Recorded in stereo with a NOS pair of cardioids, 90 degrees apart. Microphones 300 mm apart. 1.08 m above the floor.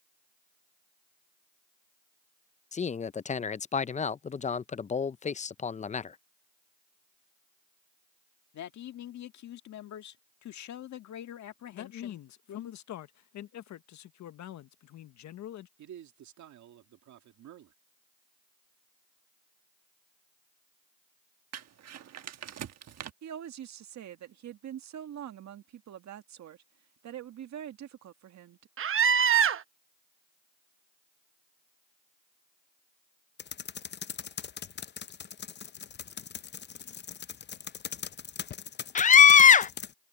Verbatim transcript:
Seeing that the tanner had spied him out, Little John put a bold face upon the matter. That evening the accused members, to show the greater apprehension... That means, from the start, an effort to secure balance between general... Ed it is the style of the prophet Merlin. He always used to say that he had been so long among people of that sort that it would be very difficult for him to...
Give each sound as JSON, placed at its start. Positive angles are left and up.
{"t": 2.7, "sound": "a man speaking", "azimuth_deg": 25}
{"t": 8.5, "sound": "a man speaking", "azimuth_deg": 65}
{"t": 11.7, "sound": "a man speaking", "azimuth_deg": 70}
{"t": 15.8, "sound": "a man speaking", "azimuth_deg": -70}
{"t": 21.5, "sound": "crumpling", "azimuth_deg": -60}
{"t": 23.2, "sound": "a woman speaking", "azimuth_deg": -65}
{"t": 28.8, "sound": "a scream", "azimuth_deg": -45}
{"t": 33.4, "sound": "typing on a keyboard", "azimuth_deg": 35}
{"t": 39.0, "sound": "a scream", "azimuth_deg": 25}